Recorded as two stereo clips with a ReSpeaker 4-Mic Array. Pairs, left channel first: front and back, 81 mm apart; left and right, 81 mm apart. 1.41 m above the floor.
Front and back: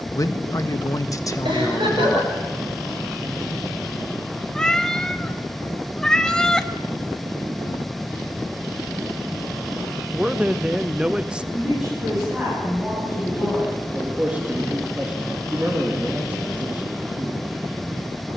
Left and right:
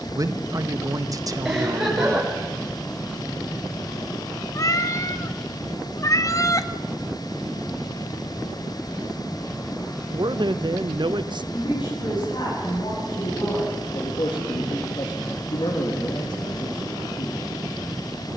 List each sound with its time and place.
0.1 s a man speaking: 45° right, 1.4 m
1.4 s a giggle: 175° right, 9.5 m
4.5 s a cat meowing: 80° left, 1.0 m
10.1 s a man speaking: 100° right, 0.8 m
11.5 s a woman speaking: 100° left, 9 m
13.9 s a man speaking: 110° left, 2.5 m